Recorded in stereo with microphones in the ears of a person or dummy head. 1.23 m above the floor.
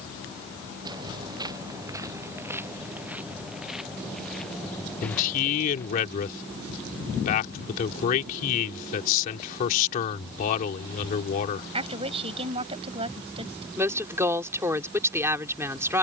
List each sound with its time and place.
0.8 s footsteps: 25° right (ahead or behind); by 6.0 s 15° left (ahead or behind)
5.0 s a man speaking: 45° left (ahead or behind)
11.7 s a woman speaking: 30° right (ahead or behind)
13.8 s a woman speaking: 15° right (ahead or behind)